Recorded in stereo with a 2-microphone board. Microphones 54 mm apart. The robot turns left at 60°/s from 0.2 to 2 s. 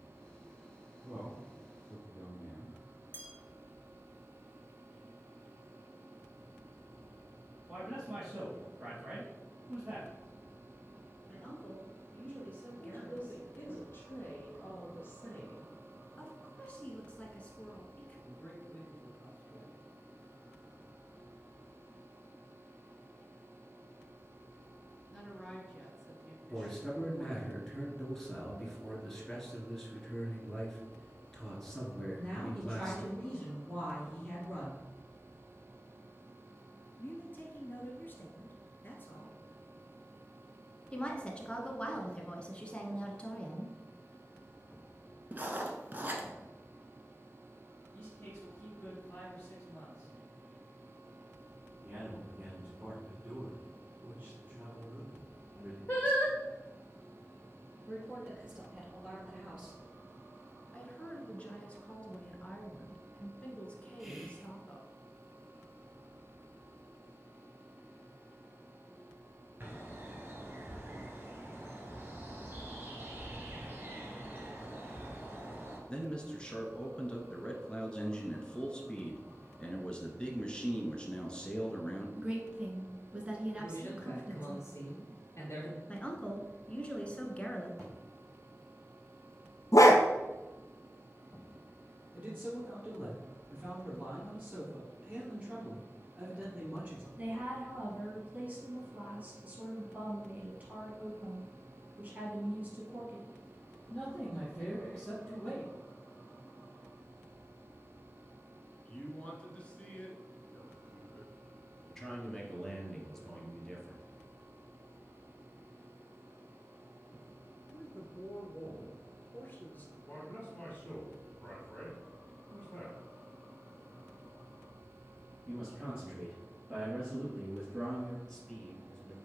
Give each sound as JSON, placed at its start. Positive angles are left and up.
{"t": 1.0, "sound": "a man speaking", "azimuth_deg": -170, "distance_m": 2.0}
{"t": 3.1, "sound": "a bell", "side_deg": 40, "distance_m": 1.4}
{"t": 7.7, "sound": "a man speaking", "side_deg": -15, "distance_m": 2.5}
{"t": 11.3, "sound": "a woman speaking", "side_deg": 25, "distance_m": 3.0}
{"t": 12.8, "sound": "a woman speaking", "side_deg": 40, "distance_m": 3.0}
{"t": 16.2, "sound": "a woman speaking", "side_deg": 25, "distance_m": 1.1}
{"t": 18.3, "sound": "a man speaking", "side_deg": 25, "distance_m": 2.0}
{"t": 25.1, "sound": "a woman speaking", "side_deg": 0, "distance_m": 2.0}
{"t": 26.5, "sound": "a man speaking", "side_deg": 5, "distance_m": 2.0}
{"t": 32.2, "sound": "a woman speaking", "side_deg": -5, "distance_m": 2.5}
{"t": 37.0, "sound": "a man speaking", "side_deg": 35, "distance_m": 1.5}
{"t": 40.9, "sound": "a woman speaking", "side_deg": 20, "distance_m": 1.1}
{"t": 45.3, "sound": "writing", "side_deg": -35, "distance_m": 1.1}
{"t": 47.9, "sound": "a man speaking", "side_deg": 25, "distance_m": 2.5}
{"t": 51.8, "sound": "a man speaking", "side_deg": -30, "distance_m": 2.5}
{"t": 55.9, "sound": "singing", "side_deg": 30, "distance_m": 2.0}
{"t": 57.9, "sound": "a woman speaking", "side_deg": 0, "distance_m": 2.5}
{"t": 60.7, "sound": "a woman speaking", "side_deg": 20, "distance_m": 1.2}
{"t": 64.0, "sound": "whispering", "side_deg": 0, "distance_m": 1.3}
{"t": 69.6, "sound": "a bird", "side_deg": -40, "distance_m": 2.0}
{"t": 75.9, "sound": "a man speaking", "side_deg": 20, "distance_m": 1.2}
{"t": 82.2, "sound": "a woman speaking", "side_deg": -20, "distance_m": 1.3}
{"t": 83.6, "sound": "a man speaking", "side_deg": 45, "distance_m": 1.7}
{"t": 85.9, "sound": "a woman speaking", "side_deg": 20, "distance_m": 1.1}
{"t": 87.8, "sound": "a thud", "side_deg": 0, "distance_m": 3.0}
{"t": 89.7, "sound": "a dog barking", "side_deg": 75, "distance_m": 0.8}
{"t": 92.1, "sound": "a man speaking", "side_deg": -10, "distance_m": 1.9}
{"t": 97.2, "sound": "a woman speaking", "side_deg": -25, "distance_m": 2.0}
{"t": 103.9, "sound": "a man speaking", "side_deg": 10, "distance_m": 2.5}
{"t": 108.8, "sound": "a man speaking", "side_deg": 20, "distance_m": 1.3}
{"t": 111.9, "sound": "a man speaking", "side_deg": 5, "distance_m": 1.8}
{"t": 117.7, "sound": "a man speaking", "side_deg": 35, "distance_m": 1.6}
{"t": 120.1, "sound": "a man speaking", "side_deg": 30, "distance_m": 3.5}
{"t": 125.5, "sound": "a man speaking", "side_deg": -15, "distance_m": 3.0}
{"t": 128.2, "sound": "a man speaking", "side_deg": 5, "distance_m": 3.0}